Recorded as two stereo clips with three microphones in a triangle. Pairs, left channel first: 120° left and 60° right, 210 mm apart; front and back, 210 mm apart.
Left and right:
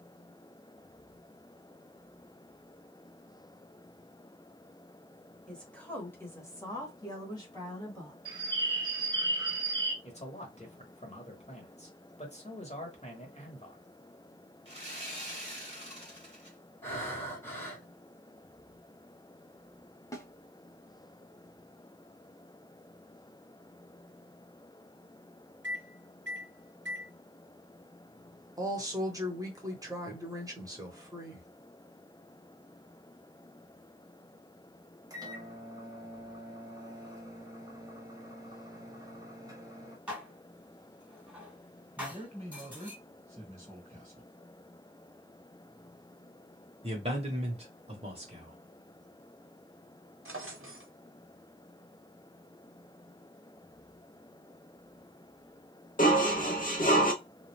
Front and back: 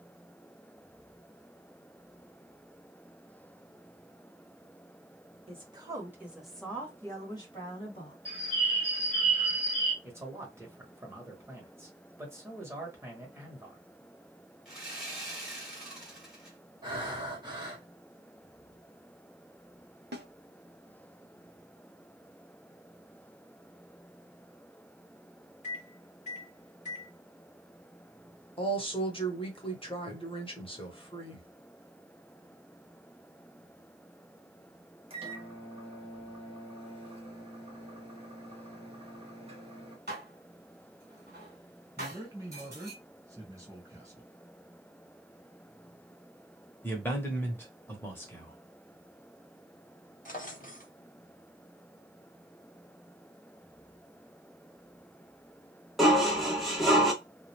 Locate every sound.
5.5 s a woman speaking: 160° right, 1.0 m; by 8.2 s 55° left, 1.4 m
8.2 s a bird: 120° right, 1.8 m
10.0 s a man speaking: 115° left, 1.0 m
14.7 s sawing: 95° right, 1.7 m
16.8 s breathing: 175° left, 1.5 m
20.1 s a snare drum: 170° right, 0.7 m
25.6 s a microwave: 50° right, 1.1 m
28.6 s a man speaking: 10° right, 1.0 m
35.1 s a microwave: 125° right, 0.8 m
40.1 s dishes clattering: 145° right, 1.6 m
42.0 s a man speaking: 110° right, 1.9 m
46.8 s a man speaking: 70° right, 0.9 m
50.2 s a drawer: 50° right, 0.7 m
56.0 s dishes clattering: 90° left, 0.8 m